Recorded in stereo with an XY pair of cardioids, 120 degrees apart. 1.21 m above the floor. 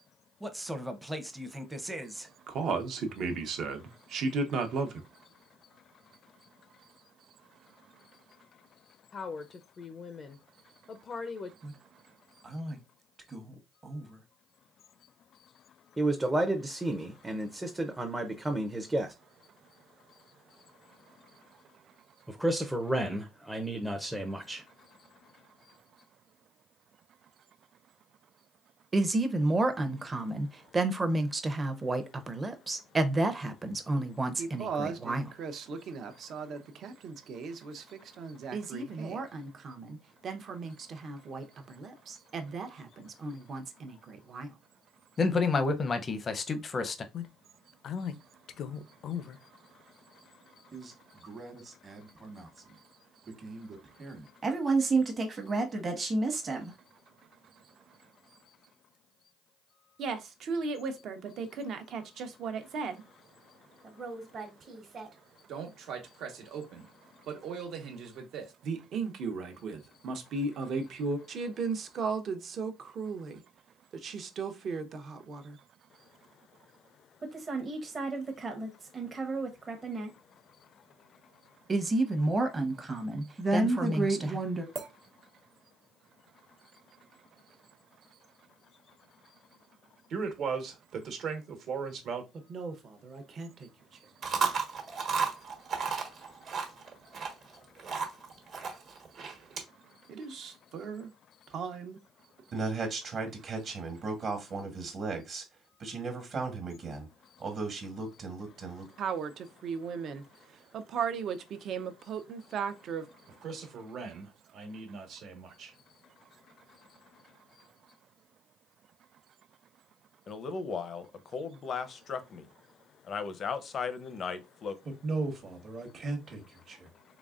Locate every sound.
0.4 s a man speaking: 5° right, 0.7 m
2.5 s a man speaking: 60° right, 0.9 m
9.1 s a woman speaking: 35° left, 0.5 m
11.6 s a man speaking: 30° right, 1.0 m
16.0 s a man speaking: 10° right, 0.6 m
22.3 s a man speaking: 5° right, 0.6 m
28.9 s a woman speaking: 20° right, 0.7 m
34.4 s a man speaking: 55° right, 0.7 m
38.5 s a woman speaking: 45° right, 0.8 m
45.2 s a man speaking: 30° left, 0.6 m
47.1 s a man speaking: 55° left, 0.6 m
50.7 s a man speaking: 35° right, 1.2 m
54.4 s a woman speaking: 30° right, 1.0 m
60.0 s a woman speaking: 60° right, 0.9 m
63.8 s a woman speaking: 45° right, 1.2 m
65.5 s a man speaking: 70° right, 1.3 m
68.6 s a man speaking: 55° right, 0.9 m
71.3 s a woman speaking: 45° right, 0.8 m
77.2 s a woman speaking: 30° right, 0.9 m
81.7 s a woman speaking: 25° right, 0.9 m
83.4 s a woman speaking: 15° right, 0.9 m
84.8 s a clink: 45° right, 1.1 m
90.1 s a man speaking: 60° right, 1.3 m
92.3 s a man speaking: 40° right, 0.9 m
94.2 s chewing: 50° right, 1.2 m
100.1 s a man speaking: 65° right, 1.0 m
102.5 s a man speaking: 45° right, 1.4 m
109.0 s a woman speaking: 55° right, 0.6 m
113.3 s a man speaking: 60° right, 1.3 m
120.3 s a man speaking: 45° left, 0.6 m
124.8 s a man speaking: 40° right, 1.1 m